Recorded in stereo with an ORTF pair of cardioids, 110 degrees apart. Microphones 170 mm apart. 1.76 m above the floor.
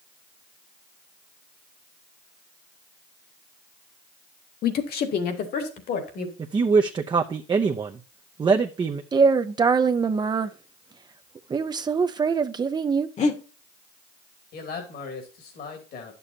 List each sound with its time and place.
4.6 s a woman speaking: 70° left, 1.6 m
6.4 s a woman speaking: 30° right, 0.7 m
9.1 s a woman speaking: 25° right, 0.6 m
13.2 s breathing: 40° left, 1.4 m
14.5 s a man speaking: 65° left, 2.5 m